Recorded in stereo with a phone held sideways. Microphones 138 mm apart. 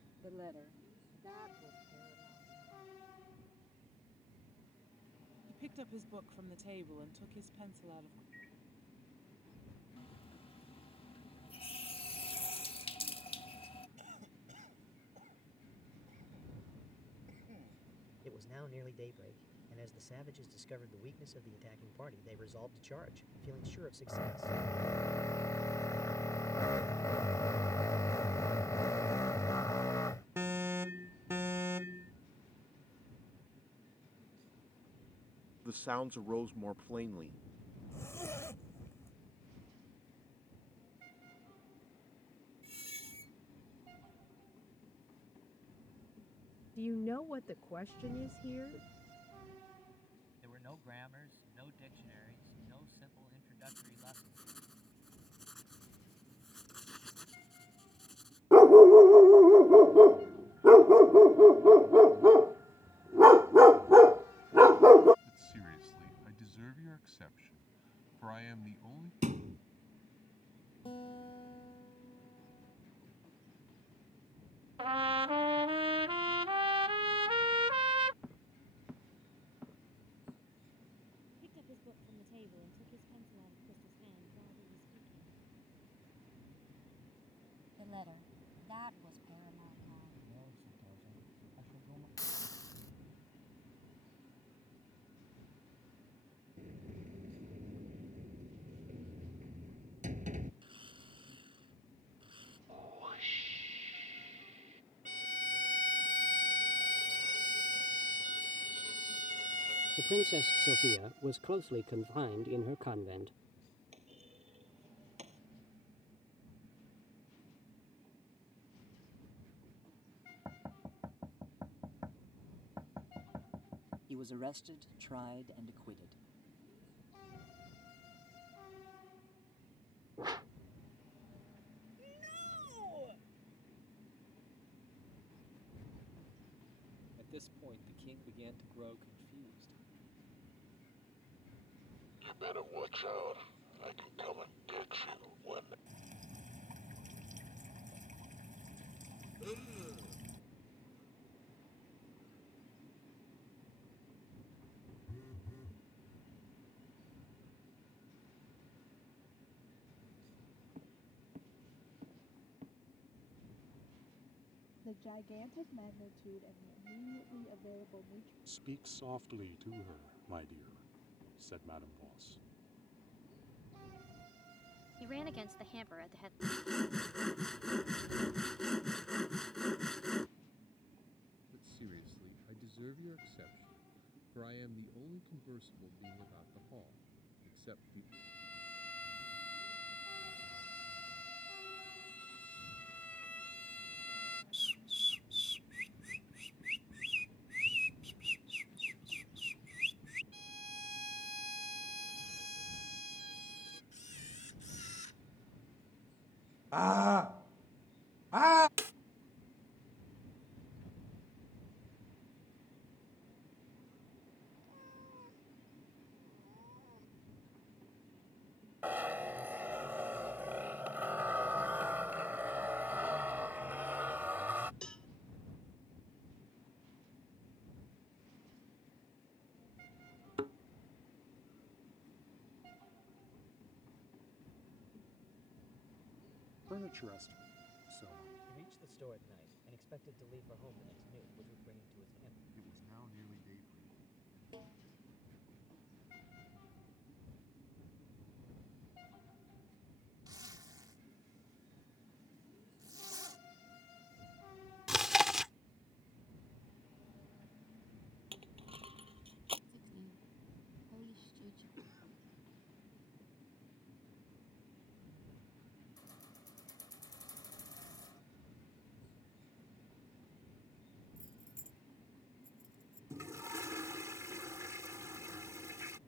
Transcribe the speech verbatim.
the letter. That was paramount. He picked up his book from the table and took his pencil out of... It was now nearly daybreak, and as the savages discovered the weakness of the attacking party, they resolved to charge, feeling sure of success. The sounds arose more plainly. Do you know what the question is here? There were no grammars, no dictionaries, no simple introductory lessons. But seriously, I deserve your exception, for I am the only... Letter. That was paramount now. No, it doesn't. I shall go my... The Princess Sophia was closely confined in her convent. He was arrested, tried, and acquitted. No! At this point, the king began to grow confused. You better watch out. I can come and get you when... The gigantic magnitude and the immediately available nature... Speak softly to her, my dear, said Madame Voss. He ran against the hamper at the head... But seriously, I deserve your exception, for I am the only conversable being about the hall, except the... Ah! Ah! Furniture estimate, Selma. He reached the store at night and expected to leave for home the next noon, which would bring him to his camp. It was now nearly daybreak.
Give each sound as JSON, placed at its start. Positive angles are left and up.
{"t": 0.2, "sound": "a woman speaking", "side_deg": -30}
{"t": 5.5, "sound": "a woman speaking", "side_deg": -55}
{"t": 8.3, "sound": "a microwave", "side_deg": 5}
{"t": 10.0, "sound": "a running tap", "side_deg": 45}
{"t": 14.0, "sound": "a cough", "side_deg": -75}
{"t": 18.2, "sound": "a man speaking", "side_deg": 0}
{"t": 24.1, "sound": "a drill", "side_deg": 25}
{"t": 30.4, "sound": "an alarm", "side_deg": -20}
{"t": 35.6, "sound": "a man speaking", "side_deg": -10}
{"t": 37.9, "sound": "a zipper", "side_deg": 20}
{"t": 42.6, "sound": "a squeak", "side_deg": -50}
{"t": 46.8, "sound": "a woman speaking", "side_deg": 15}
{"t": 50.4, "sound": "a man speaking", "side_deg": -15}
{"t": 53.6, "sound": "writing", "side_deg": 5}
{"t": 58.5, "sound": "a dog barking", "side_deg": -20}
{"t": 65.2, "sound": "a man speaking", "side_deg": -5}
{"t": 69.2, "sound": "a thud", "side_deg": -75}
{"t": 70.8, "sound": "a guitar", "side_deg": 45}
{"t": 74.8, "sound": "a trumpet", "side_deg": -40}
{"t": 78.2, "sound": "footsteps", "side_deg": -5}
{"t": 81.3, "sound": "a woman speaking", "side_deg": -50}
{"t": 87.8, "sound": "a woman speaking", "side_deg": -40}
{"t": 90.2, "sound": "a man speaking", "side_deg": -60}
{"t": 92.2, "sound": "a hiss", "side_deg": 25}
{"t": 96.6, "sound": "a sliding door", "side_deg": -75}
{"t": 100.6, "sound": "a blender", "side_deg": -40}
{"t": 102.7, "sound": "a whoosh", "side_deg": -65}
{"t": 105.0, "sound": "a violin", "side_deg": -70}
{"t": 110.0, "sound": "a man speaking", "side_deg": -65}
{"t": 113.9, "sound": "a clunk", "side_deg": -60}
{"t": 120.5, "sound": "knocking", "side_deg": -25}
{"t": 124.1, "sound": "a man speaking", "side_deg": -40}
{"t": 130.2, "sound": "a whoosh", "side_deg": -30}
{"t": 132.0, "sound": "a shout", "side_deg": -75}
{"t": 137.2, "sound": "a man speaking", "side_deg": -50}
{"t": 142.2, "sound": "laughter", "side_deg": -50}
{"t": 145.9, "sound": "dripping", "side_deg": -85}
{"t": 149.4, "sound": "a blender", "side_deg": 0}
{"t": 155.1, "sound": "a phone buzzing", "side_deg": 20}
{"t": 160.8, "sound": "footsteps", "side_deg": -70}
{"t": 164.8, "sound": "a woman speaking", "side_deg": 55}
{"t": 168.5, "sound": "a man speaking", "side_deg": -50}
{"t": 175.0, "sound": "a woman speaking", "side_deg": -5}
{"t": 176.4, "sound": "sawing", "side_deg": 5}
{"t": 181.5, "sound": "a man speaking", "side_deg": -40}
{"t": 188.1, "sound": "a violin", "side_deg": 10}
{"t": 194.5, "sound": "a bird", "side_deg": 0}
{"t": 200.3, "sound": "a violin", "side_deg": -50}
{"t": 203.9, "sound": "a camera shutter", "side_deg": 65}
{"t": 206.7, "sound": "a scream", "side_deg": -20}
{"t": 208.8, "sound": "a snare drum", "side_deg": -20}
{"t": 214.6, "sound": "a cat meowing", "side_deg": -75}
{"t": 218.8, "sound": "a zipper", "side_deg": -15}
{"t": 224.8, "sound": "a cowbell", "side_deg": 5}
{"t": 230.4, "sound": "a thud", "side_deg": -45}
{"t": 236.7, "sound": "a man speaking", "side_deg": -20}
{"t": 238.5, "sound": "a man speaking", "side_deg": 0}
{"t": 242.6, "sound": "a man speaking", "side_deg": -20}
{"t": 244.5, "sound": "a snare drum", "side_deg": -40}
{"t": 250.3, "sound": "a zipper", "side_deg": -30}
{"t": 254.9, "sound": "chewing", "side_deg": -5}
{"t": 258.3, "sound": "crushing", "side_deg": -45}
{"t": 259.7, "sound": "a woman speaking", "side_deg": -35}
{"t": 261.8, "sound": "a cough", "side_deg": -25}
{"t": 266.0, "sound": "keys jangling", "side_deg": 30}
{"t": 271.2, "sound": "keys jangling", "side_deg": -90}
{"t": 273.1, "sound": "a toilet flushing", "side_deg": -25}